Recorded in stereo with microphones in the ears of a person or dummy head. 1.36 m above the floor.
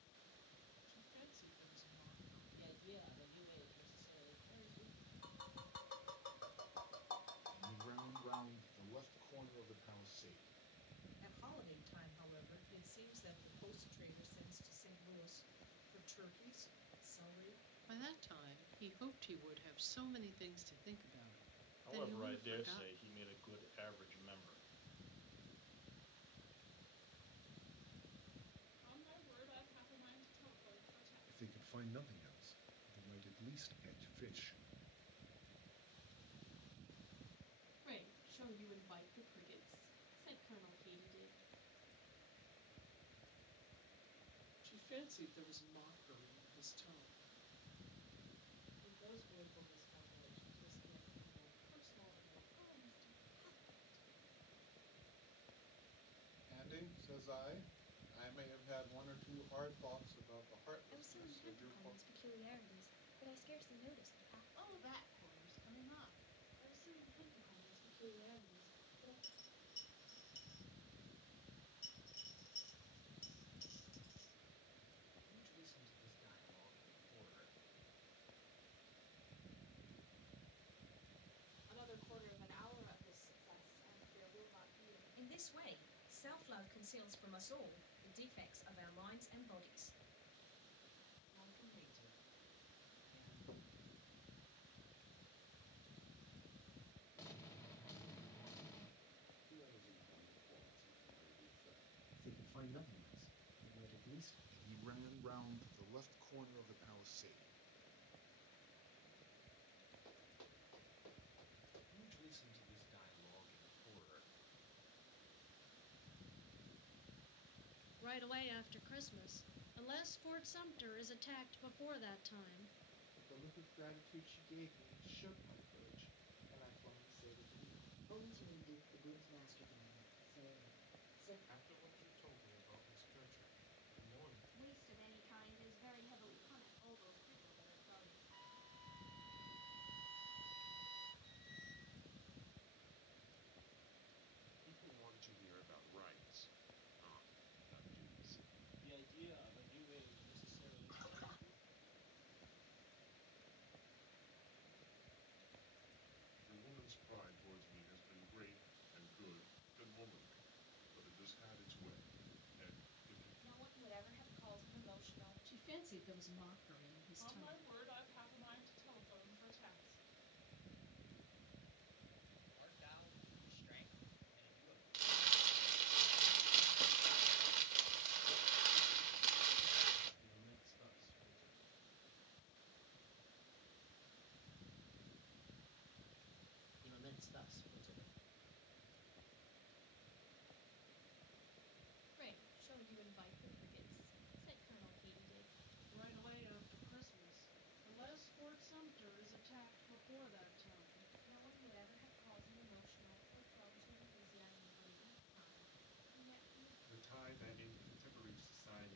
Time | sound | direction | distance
0.9 | a woman speaking | 80° left | 0.8 m
2.5 | a man speaking | 80° left | 0.8 m
5.2 | tapping | 50° left (ahead or behind) | 1.6 m
7.5 | a man speaking | 25° left (ahead or behind) | 1.0 m
11.2 | a woman speaking | 70° left (ahead or behind) | 1.5 m
17.9 | a woman speaking | 60° right (ahead or behind) | 0.5 m
21.9 | a man speaking | 10° left (ahead or behind) | 0.9 m
28.8 | a woman speaking | 60° left (ahead or behind) | 1.7 m
31.3 | a man speaking | 50° right (ahead or behind) | 0.6 m
37.8 | a woman speaking | 30° left (ahead or behind) | 2 m
44.6 | a woman speaking | 55° left (ahead or behind) | 2 m
48.8 | a woman speaking | 45° left (ahead or behind) | 1.9 m
52.5 | a woman speaking | 80° left | 1.0 m
56.5 | a man speaking | 45° left (ahead or behind) | 4 m
60.9 | a woman speaking | 40° left (ahead or behind) | 0.6 m
64.5 | a woman speaking | 75° left (ahead or behind) | 1.6 m
66.6 | a woman speaking | 40° left (ahead or behind) | 1.8 m
69.2 | a dropped coin | 65° left (ahead or behind) | 2.5 m
75.3 | a man speaking | 40° left (ahead or behind) | 2 m
81.7 | a woman speaking | 35° left (ahead or behind) | 3.5 m
85.2 | a man speaking | 55° left (ahead or behind) | 1.0 m
91.3 | a woman speaking | 40° left (ahead or behind) | 1.8 m
93.5 | knocking | 50° left (ahead or behind) | 1.0 m
97.2 | an explosion | 15° left (ahead or behind) | 0.6 m
99.5 | a man speaking | 55° left (ahead or behind) | 1.9 m
102.1 | a man speaking | 60° left (ahead or behind) | 2.5 m
104.5 | a man speaking | 85° right | 0.6 m
110.0 | running footsteps | 20° left (ahead or behind) | 2.5 m
111.9 | a man speaking | 25° left (ahead or behind) | 1.1 m
118.0 | a woman speaking | 40° left (ahead or behind) | 0.5 m
123.2 | a man speaking | 30° left (ahead or behind) | 0.8 m
128.1 | a man speaking | 60° left (ahead or behind) | 1.7 m
131.5 | a man speaking | 45° left (ahead or behind) | 1.8 m
134.5 | a woman speaking | 10° left (ahead or behind) | 1.3 m
136.8 | a woman speaking | 55° left (ahead or behind) | 3.5 m
138.3 | a trumpet | 55° left (ahead or behind) | 3.5 m
141.2 | a squeak | 45° left (ahead or behind) | 3.5 m
144.7 | a man speaking | 55° right (ahead or behind) | 0.7 m
148.8 | a man speaking | 40° left (ahead or behind) | 3.5 m
150.9 | a splash | 70° left (ahead or behind) | 1.6 m
156.5 | a man speaking | 40° left (ahead or behind) | 3 m
163.4 | a woman speaking | 45° left (ahead or behind) | 4.5 m
165.4 | a woman speaking | 15° left (ahead or behind) | 1.4 m
167.2 | a woman speaking | 45° left (ahead or behind) | 4.5 m
172.6 | a man speaking | 55° left (ahead or behind) | 1.1 m
174.9 | crumpling | 35° right (ahead or behind) | 0.6 m
180.2 | a man speaking | 60° left (ahead or behind) | 2.5 m
186.8 | a man speaking | 65° left (ahead or behind) | 2 m
192.2 | a woman speaking | 50° left (ahead or behind) | 0.9 m
195.9 | a woman speaking | 30° left (ahead or behind) | 2.5 m
201.2 | a woman speaking | 45° left (ahead or behind) | 2.5 m
206.9 | a man speaking | 65° left (ahead or behind) | 2.0 m